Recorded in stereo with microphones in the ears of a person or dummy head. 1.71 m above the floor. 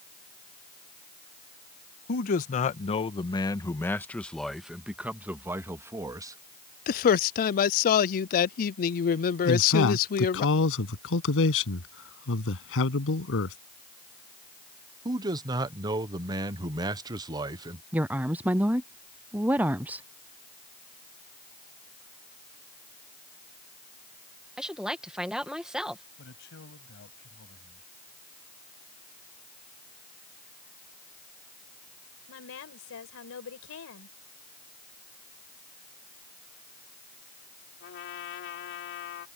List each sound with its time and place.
2.1 s a man speaking: 50° left (ahead or behind); by 6.4 s 20° right (ahead or behind)
6.9 s a man speaking: 50° left (ahead or behind)
9.4 s a man speaking: 75° left (ahead or behind)
15.1 s a man speaking: 20° right (ahead or behind)
17.9 s a woman speaking: 10° right (ahead or behind)
24.6 s a woman speaking: 5° right (ahead or behind)
26.2 s a man speaking: 65° left (ahead or behind)
32.3 s a woman speaking: 80° left
37.8 s a trumpet: 65° left (ahead or behind)